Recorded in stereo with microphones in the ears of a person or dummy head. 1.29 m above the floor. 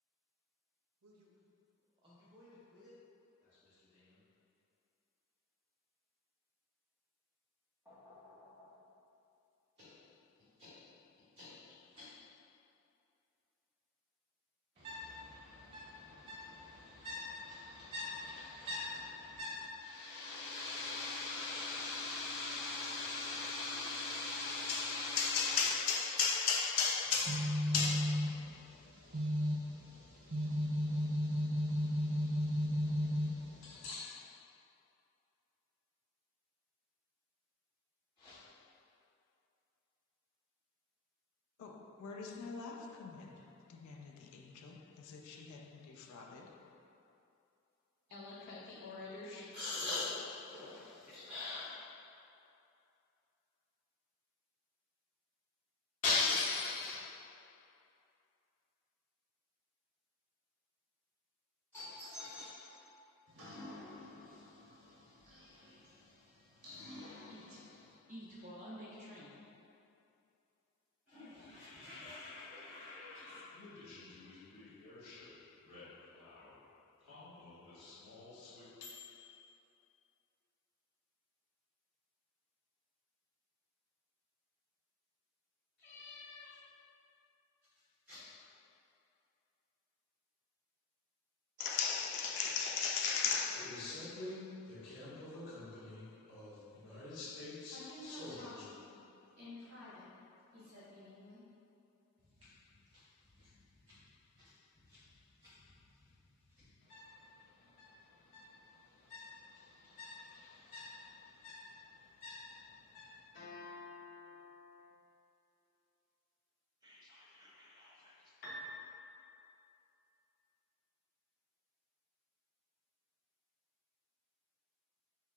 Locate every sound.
1.0 s a man speaking: 70° right (ahead or behind), 0.6 m; by 4.3 s 10° left (ahead or behind), 2.0 m
7.8 s knocking: 15° right (ahead or behind), 1.5 m
9.8 s ticking: 25° right (ahead or behind), 1.3 m
14.8 s a bird: 30° right (ahead or behind), 0.5 m
19.8 s a hair dryer: 35° left (ahead or behind), 1.1 m
24.7 s tapping: 45° left (ahead or behind), 1.0 m
27.1 s a phone buzzing: 45° right (ahead or behind), 0.5 m
33.6 s cutlery clinking: 70° left (ahead or behind), 1.3 m
38.2 s a whoosh: 20° left (ahead or behind), 0.6 m
41.6 s a woman speaking: 85° left, 0.5 m
48.1 s a woman speaking: 60° left (ahead or behind), 0.7 m
49.5 s a gasp: 5° right (ahead or behind), 1.0 m
56.0 s breaking glass: 45° left (ahead or behind), 1.1 m
61.7 s a doorbell: 15° left (ahead or behind), 1.5 m
63.3 s dripping: 60° right (ahead or behind), 0.7 m
67.3 s a woman speaking: 35° right (ahead or behind), 0.6 m
71.1 s a toilet flushing: 10° right (ahead or behind), 1.7 m
73.5 s a man speaking: 85° left, 1.5 m
78.8 s a microwave: 55° left (ahead or behind), 0.7 m
85.8 s a cat meowing: 10° left (ahead or behind), 1.0 m
87.6 s a crack: 10° right (ahead or behind), 1.2 m
91.6 s a clap: 65° left (ahead or behind), 0.7 m
93.5 s a man speaking: 65° left (ahead or behind), 1.7 m
97.7 s a woman speaking: 60° right (ahead or behind), 1.6 m
102.2 s footsteps: 25° right (ahead or behind), 1.4 m; by 106.7 s 10° right (ahead or behind), 3 m
106.8 s a bird: 35° left (ahead or behind), 1.2 m
113.3 s a guitar: 75° left (ahead or behind), 1.9 m
116.8 s whispering: 20° right (ahead or behind), 0.6 m
118.4 s a piano: 45° left (ahead or behind), 0.9 m